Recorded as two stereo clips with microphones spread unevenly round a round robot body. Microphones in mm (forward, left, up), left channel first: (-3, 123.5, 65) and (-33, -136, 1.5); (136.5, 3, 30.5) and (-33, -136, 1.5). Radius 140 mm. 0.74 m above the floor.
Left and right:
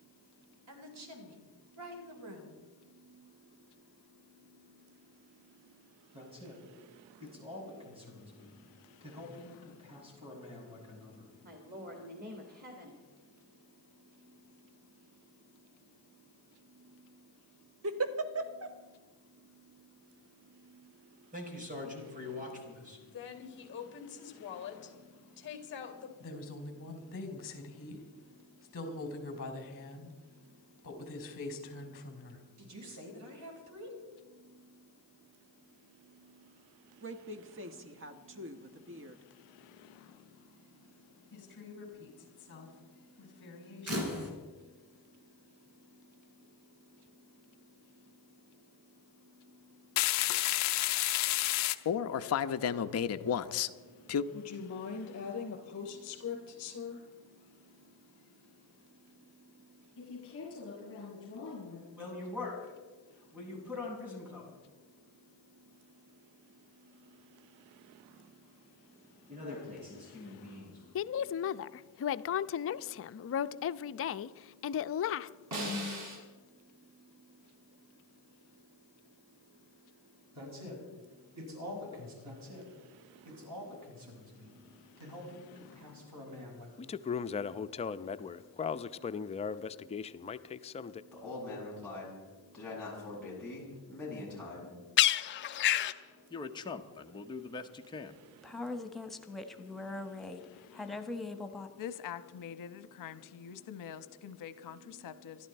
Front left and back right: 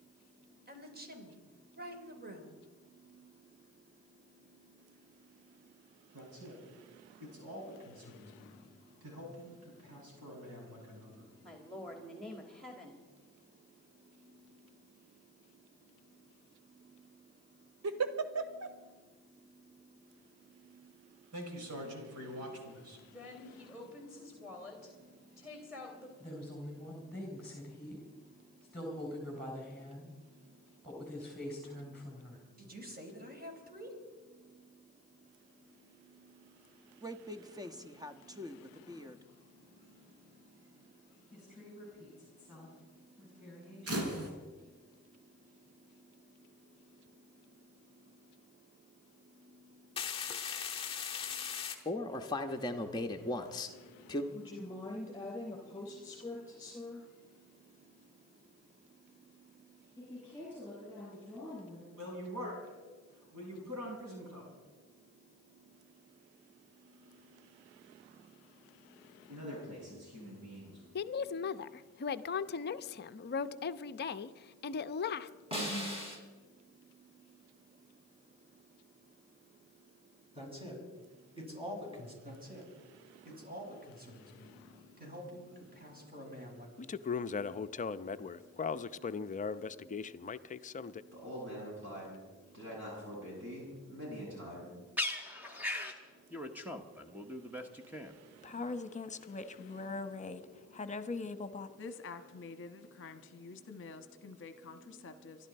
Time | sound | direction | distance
0.7 | a woman speaking | 100° right | 3.5 m
6.1 | a man speaking | 165° right | 7 m
11.4 | a woman speaking | 55° right | 2 m
17.8 | a giggle | 135° right | 1.2 m
21.3 | a man speaking | 155° right | 4.5 m
23.1 | a woman speaking | 135° left | 3 m
26.2 | a woman speaking | 125° left | 3.5 m
32.6 | a woman speaking | 95° right | 4 m
37.0 | a woman speaking | 70° right | 1.0 m
41.3 | a woman speaking | 130° left | 6 m
43.9 | a camera shutter | 130° right | 3.5 m
50.0 | frying | 110° left | 0.7 m
51.9 | a man speaking | 115° left | 0.8 m
54.3 | a woman speaking | 115° left | 4 m
60.0 | a woman speaking | 125° left | 8.5 m
62.0 | a woman speaking | straight behind | 5.5 m
69.3 | a man speaking | 160° right | 9 m
71.0 | a woman speaking | 55° left | 0.6 m
75.5 | a snare drum | 75° right | 7 m
80.3 | a man speaking | 75° right | 7.5 m
82.2 | a man speaking | 95° right | 6 m
86.8 | a man speaking | 10° left | 0.6 m
91.1 | a man speaking | 170° left | 8.5 m
95.0 | a bird | 135° left | 0.6 m
96.3 | a man speaking | 165° left | 1.1 m
98.4 | a woman speaking | 20° right | 1.2 m
101.8 | a woman speaking | 80° left | 1.0 m